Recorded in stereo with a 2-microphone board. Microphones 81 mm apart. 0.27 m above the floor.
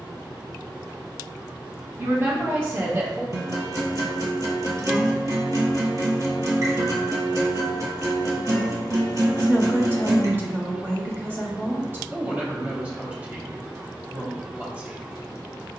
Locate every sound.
2.0 s a woman speaking: 35° right (ahead or behind), 1.2 m
3.3 s a guitar: 45° right (ahead or behind), 1.0 m
9.3 s a woman speaking: 25° right (ahead or behind), 1.0 m
12.1 s a woman speaking: 15° right (ahead or behind), 1.0 m